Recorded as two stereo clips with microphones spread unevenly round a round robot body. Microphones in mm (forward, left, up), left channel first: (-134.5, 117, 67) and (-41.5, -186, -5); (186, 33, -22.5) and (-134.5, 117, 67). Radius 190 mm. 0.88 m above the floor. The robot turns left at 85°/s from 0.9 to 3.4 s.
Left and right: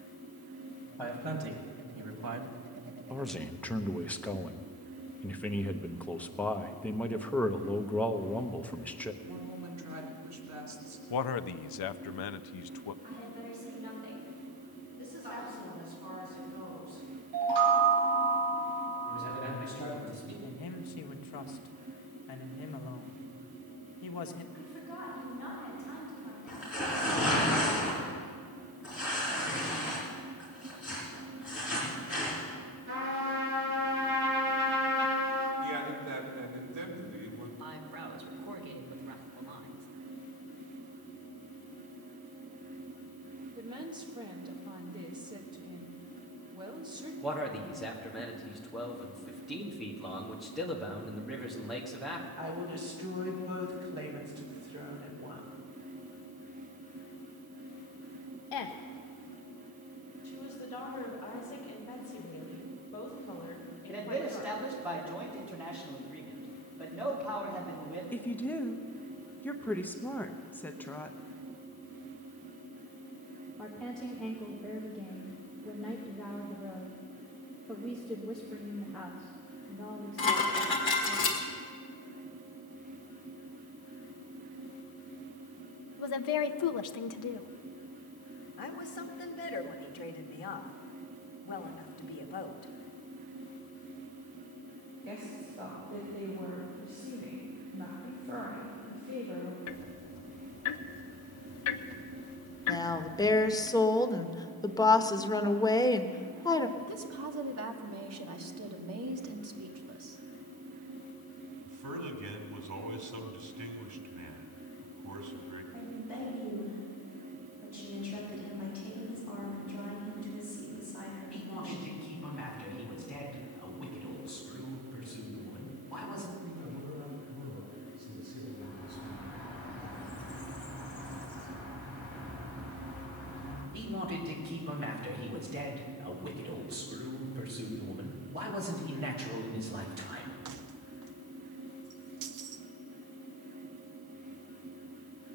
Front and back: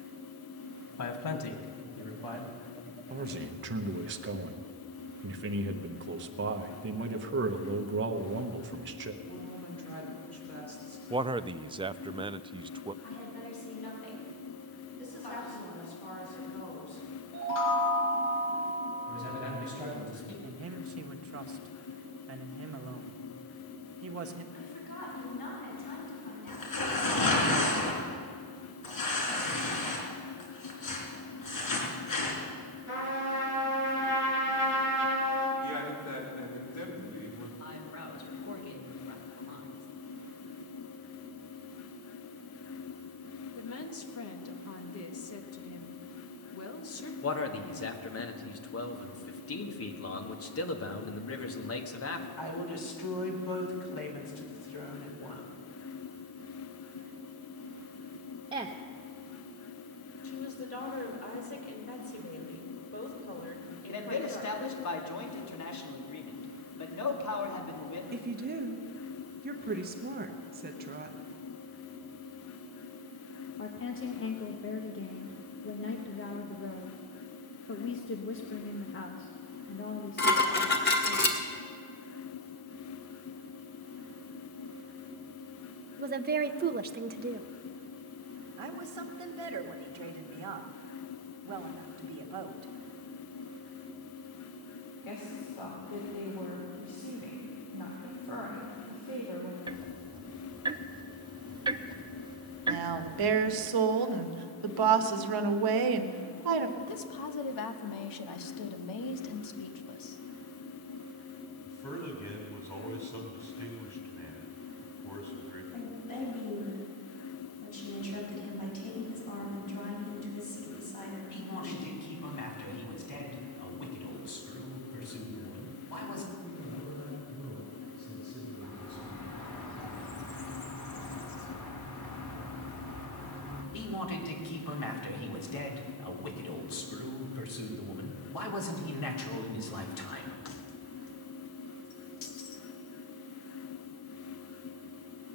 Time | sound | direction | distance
1.0 | a man speaking | 15° left | 1.3 m
3.1 | a man speaking | 120° right | 0.9 m
9.2 | a woman speaking | 95° right | 3 m
11.1 | a man speaking | 80° left | 0.5 m
13.0 | a woman speaking | straight ahead | 6 m
15.0 | a woman speaking | 25° right | 6.5 m
17.3 | a chime | 70° right | 2 m
19.1 | a man speaking | 35° right | 6.5 m
20.4 | a man speaking | 110° left | 1.4 m
24.5 | a woman speaking | 15° left | 5 m
26.5 | tearing paper | 15° left | 4 m
32.9 | a trumpet | 45° right | 5.5 m
35.6 | a man speaking | 55° right | 3 m
37.6 | a woman speaking | 65° right | 2.5 m
43.5 | a woman speaking | 10° right | 1.4 m
47.2 | a man speaking | 10° left | 1.7 m
52.4 | a woman speaking | 15° right | 3.5 m
58.5 | a woman speaking | 80° left | 0.9 m
60.2 | a woman speaking | 30° left | 3.5 m
63.9 | a man speaking | 10° left | 1.8 m
68.1 | a woman speaking | 140° right | 0.9 m
73.6 | a woman speaking | 10° left | 1.0 m
80.2 | dishes clattering | 45° left | 2 m
86.0 | a woman speaking | 95° left | 0.7 m
88.6 | a woman speaking | 125° left | 1.4 m
95.0 | a woman speaking | 10° right | 2.5 m
99.7 | ticking | 75° left | 0.6 m
102.7 | a woman speaking | 165° right | 1.1 m
106.8 | a woman speaking | 30° right | 1.3 m
111.7 | a man speaking | 95° right | 2.5 m
115.7 | a woman speaking | 10° left | 5 m
121.3 | a man speaking | 20° left | 5 m
126.3 | a man speaking | 75° right | 6 m
128.6 | a bird | 20° left | 2.5 m
133.7 | a man speaking | 15° right | 3 m
140.4 | keys jangling | 60° right | 0.7 m